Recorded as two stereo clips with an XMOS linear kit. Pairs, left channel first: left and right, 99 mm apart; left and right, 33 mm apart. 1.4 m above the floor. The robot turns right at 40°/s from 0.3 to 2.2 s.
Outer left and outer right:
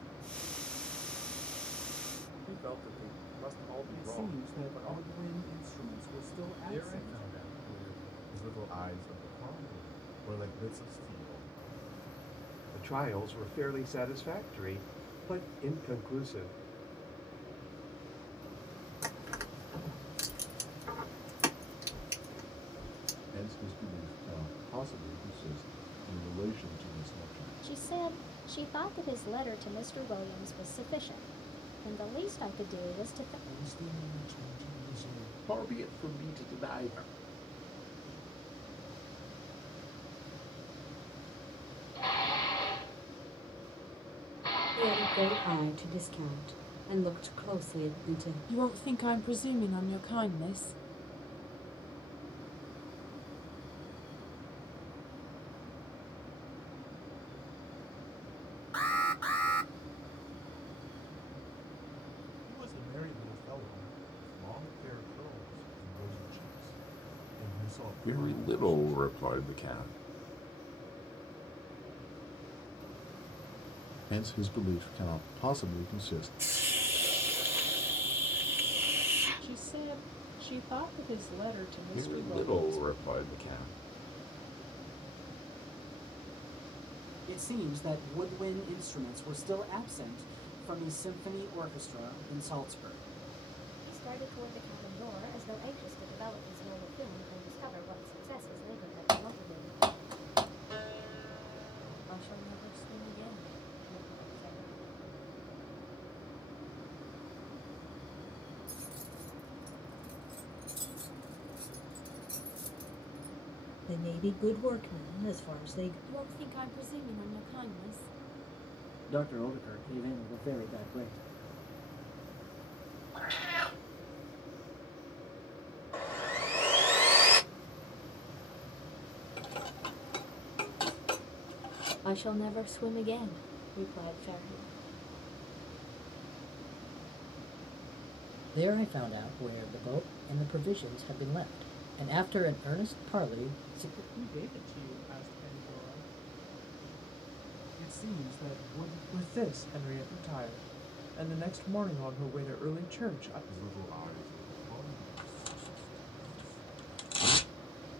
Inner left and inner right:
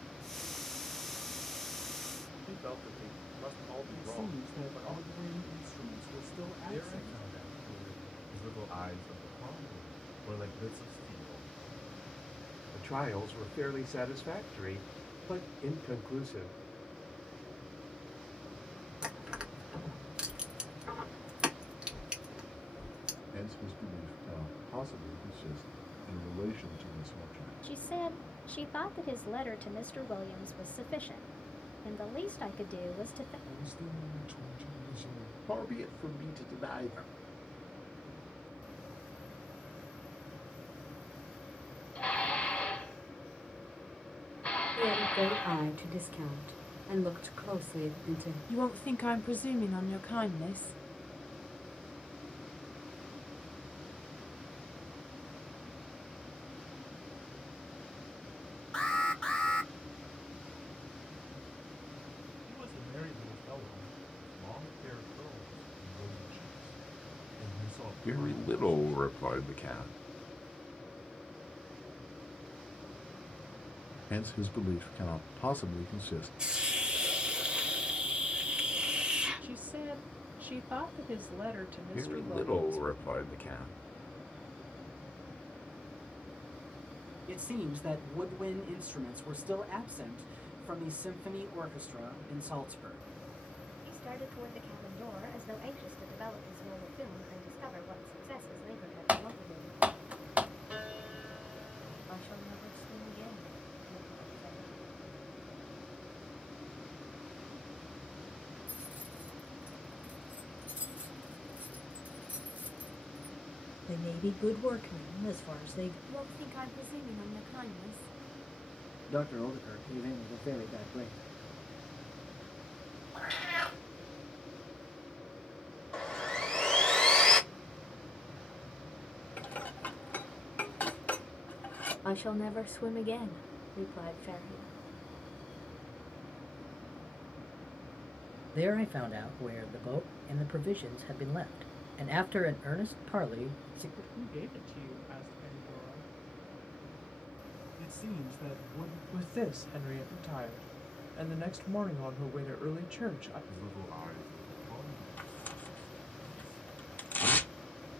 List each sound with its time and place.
2.5 s a man speaking: 40° right (ahead or behind), 0.7 m
3.9 s a man speaking: 25° right (ahead or behind), 0.5 m
6.7 s a man speaking: 10° right (ahead or behind), 1.1 m
8.3 s a man speaking: 45° right (ahead or behind), 1.5 m
12.7 s a man speaking: 10° left (ahead or behind), 0.9 m
19.0 s crushing: 25° right (ahead or behind), 0.9 m
23.3 s a man speaking: 25° right (ahead or behind), 0.8 m
27.6 s a woman speaking: 45° left (ahead or behind), 0.5 m
33.5 s a man speaking: 40° right (ahead or behind), 1.4 m
35.5 s a man speaking: 10° left (ahead or behind), 0.8 m
42.0 s dishes clattering: 35° left (ahead or behind), 1.1 m
44.8 s a woman speaking: 70° right (ahead or behind), 1.0 m
48.5 s a woman speaking: 50° left (ahead or behind), 0.5 m
58.7 s an alarm: 15° left (ahead or behind), 1.1 m
62.5 s a man speaking: 35° right (ahead or behind), 1.4 m
68.0 s a man speaking: 50° left (ahead or behind), 0.5 m
74.1 s a man speaking: 55° left (ahead or behind), 0.5 m
76.4 s a hiss: 25° right (ahead or behind), 0.7 m
79.4 s a woman speaking: 50° right (ahead or behind), 0.9 m
81.9 s a man speaking: 65° left (ahead or behind), 0.6 m
87.3 s a man speaking: 40° right (ahead or behind), 1.0 m
93.8 s a woman speaking: 35° right (ahead or behind), 1.4 m
99.1 s typing on a keyboard: 45° right (ahead or behind), 0.5 m
100.7 s a piano: 35° right (ahead or behind), 1.5 m
102.1 s a woman speaking: 45° left (ahead or behind), 1.0 m
108.7 s keys jangling: 50° right (ahead or behind), 1.4 m
113.9 s a woman speaking: 75° left (ahead or behind), 0.7 m
116.1 s a woman speaking: 60° right (ahead or behind), 0.6 m
119.1 s a man speaking: 30° left (ahead or behind), 0.7 m
123.1 s a cat meowing: 10° left (ahead or behind), 1.3 m
125.9 s sawing: 20° left (ahead or behind), 1.2 m
129.4 s dishes clattering: 55° left (ahead or behind), 0.5 m
132.1 s a woman speaking: 60° left (ahead or behind), 0.7 m
138.6 s a man speaking: 55° right (ahead or behind), 0.6 m
144.0 s a woman speaking: 30° right (ahead or behind), 0.7 m
147.8 s a man speaking: 35° left (ahead or behind), 0.8 m
149.1 s a woman speaking: 25° right (ahead or behind), 0.8 m
153.5 s a man speaking: 65° right (ahead or behind), 1.3 m
155.2 s tearing paper: 55° left (ahead or behind), 0.5 m